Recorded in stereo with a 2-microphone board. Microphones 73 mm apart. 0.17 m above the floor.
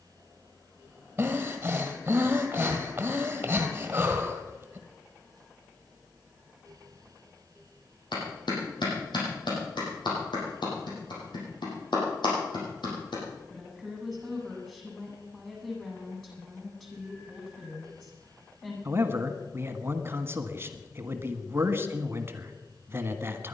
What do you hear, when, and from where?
1.2 s breathing: 25° right (ahead or behind), 1.9 m
8.1 s a clap: 75° left (ahead or behind), 7 m
13.5 s a woman speaking: 5° left (ahead or behind), 6.5 m
18.9 s a man speaking: 35° right (ahead or behind), 1.3 m